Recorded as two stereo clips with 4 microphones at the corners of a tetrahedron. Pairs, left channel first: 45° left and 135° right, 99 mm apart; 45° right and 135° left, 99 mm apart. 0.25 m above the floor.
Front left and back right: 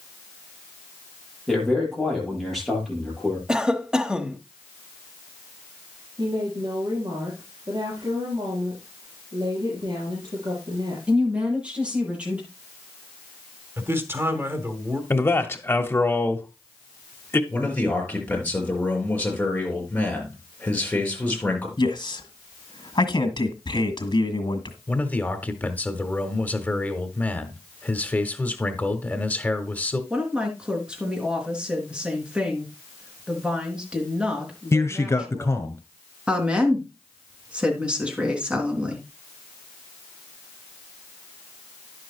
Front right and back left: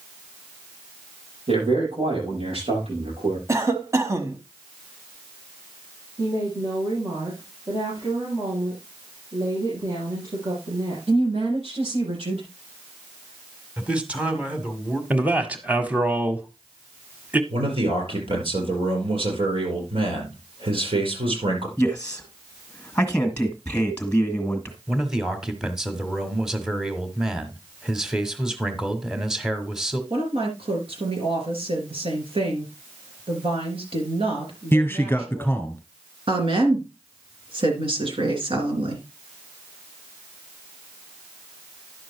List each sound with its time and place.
1.5 s a man speaking: 135° left, 9 m
3.5 s a cough: 150° left, 1.1 m
6.2 s a woman speaking: 175° left, 5.5 m
11.1 s a woman speaking: 145° left, 8 m
13.8 s a man speaking: 165° right, 1.7 m
15.1 s a man speaking: 75° left, 1.3 m
17.5 s a man speaking: 120° left, 5 m
21.8 s a man speaking: 30° left, 1.7 m
24.9 s a man speaking: 65° left, 1.4 m
30.1 s a woman speaking: 145° left, 3.5 m
34.7 s a man speaking: 5° left, 1.5 m
36.3 s a woman speaking: 145° left, 3.5 m